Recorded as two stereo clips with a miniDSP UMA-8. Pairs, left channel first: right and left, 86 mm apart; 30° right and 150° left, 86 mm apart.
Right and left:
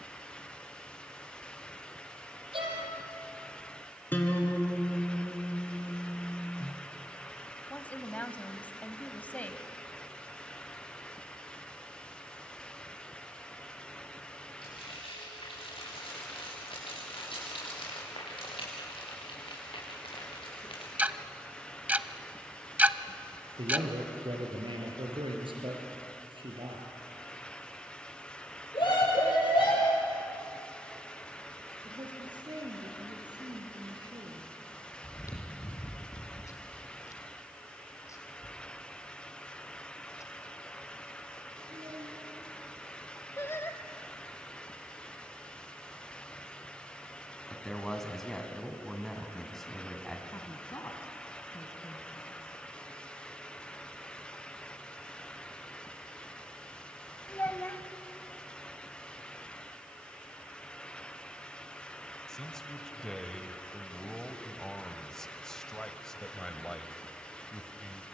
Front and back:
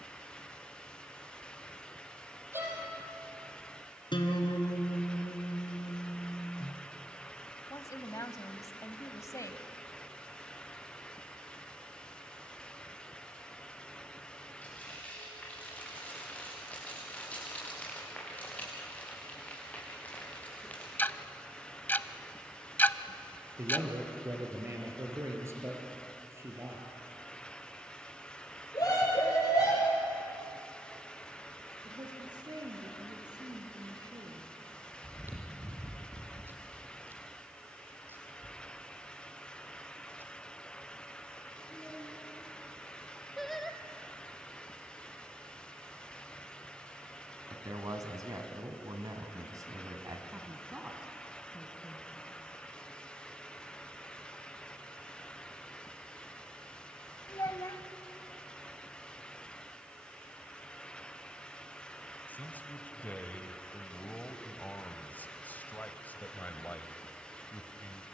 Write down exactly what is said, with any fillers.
Once in the mountains, and he was safe. The younger dreaded the man at her wings, but she laughed. Because the stranger I had seen in the cave. But there was as yet no ornamental discovery as Puppy thought. Said Princess. Since which day the world in arms strikes at my life with ink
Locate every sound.
2.5 s a violin: 90° left, 5.5 m
4.1 s a guitar: 25° right, 3 m
7.7 s a woman speaking: 30° right, 1.5 m
14.6 s frying: 105° right, 6.5 m
21.0 s ticking: 25° left, 0.8 m
23.6 s a man speaking: 90° left, 4.5 m
28.7 s a scream: 70° right, 9 m
31.8 s a woman speaking: 115° left, 5 m
35.0 s chewing: 145° right, 3.5 m
41.7 s a child speaking: 60° left, 3 m
43.4 s singing: 115° right, 1.2 m
47.5 s a man speaking: straight behind, 2.5 m
50.3 s a woman speaking: 135° right, 2.5 m
57.3 s a child speaking: 35° right, 1.1 m
62.3 s a man speaking: 20° right, 1.5 m